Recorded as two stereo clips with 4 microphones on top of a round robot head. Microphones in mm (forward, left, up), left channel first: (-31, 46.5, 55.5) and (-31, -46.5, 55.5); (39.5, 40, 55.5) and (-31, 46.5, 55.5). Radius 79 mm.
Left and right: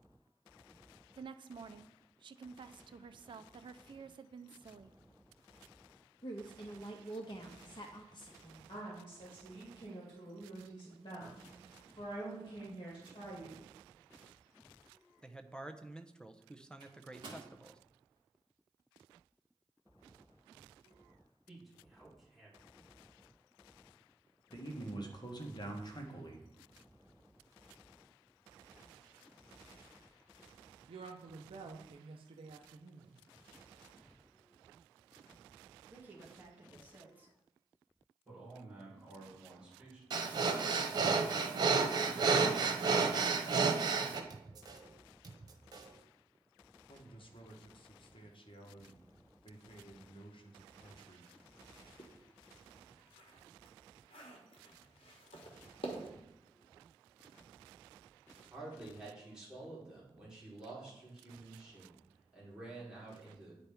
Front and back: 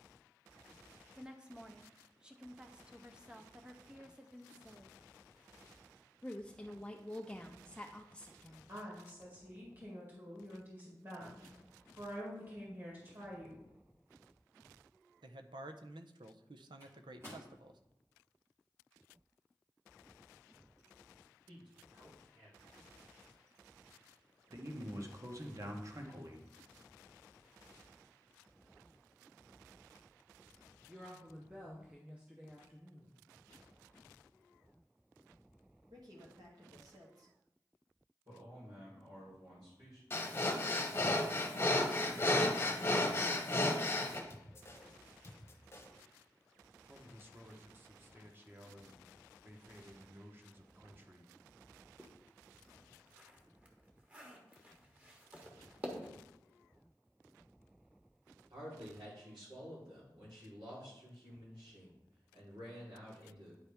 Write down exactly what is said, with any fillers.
The next morning, she confessed to herself that her fears had been silly. Ruth, in a white wool gown, sat opposite him. "And," says he, "King O'Toole, you're a decent man, for I only came here to try you." They had bards and minstrels who sung at the great festivals. The evening was closing down tranquilly. Your offer of Belle came yesterday afternoon. Ricky went back to his cells. But all men are of one species. From this relative substantiality, they faded notions of country. Hardly had she swallowed them when she lost her human shape and ran out into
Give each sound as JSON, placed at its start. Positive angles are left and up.
{"t": 1.2, "sound": "a woman speaking", "azimuth_deg": -110, "distance_m": 0.5}
{"t": 6.2, "sound": "a woman speaking", "azimuth_deg": 70, "distance_m": 0.6}
{"t": 8.7, "sound": "a woman speaking", "azimuth_deg": 135, "distance_m": 2.5}
{"t": 15.2, "sound": "a man speaking", "azimuth_deg": 170, "distance_m": 0.5}
{"t": 16.8, "sound": "a microwave", "azimuth_deg": -125, "distance_m": 2.0}
{"t": 21.5, "sound": "a man speaking", "azimuth_deg": 180, "distance_m": 3.0}
{"t": 24.5, "sound": "a man speaking", "azimuth_deg": 130, "distance_m": 1.1}
{"t": 30.9, "sound": "a woman speaking", "azimuth_deg": -110, "distance_m": 0.7}
{"t": 35.9, "sound": "a woman speaking", "azimuth_deg": -160, "distance_m": 2.0}
{"t": 38.2, "sound": "a man speaking", "azimuth_deg": -175, "distance_m": 4.0}
{"t": 40.1, "sound": "breathing", "azimuth_deg": -60, "distance_m": 1.0}
{"t": 44.3, "sound": "a man speaking", "azimuth_deg": -55, "distance_m": 0.9}
{"t": 46.9, "sound": "a man speaking", "azimuth_deg": 115, "distance_m": 1.1}
{"t": 52.0, "sound": "a zipper", "azimuth_deg": 110, "distance_m": 1.2}
{"t": 58.5, "sound": "a man speaking", "azimuth_deg": -170, "distance_m": 3.5}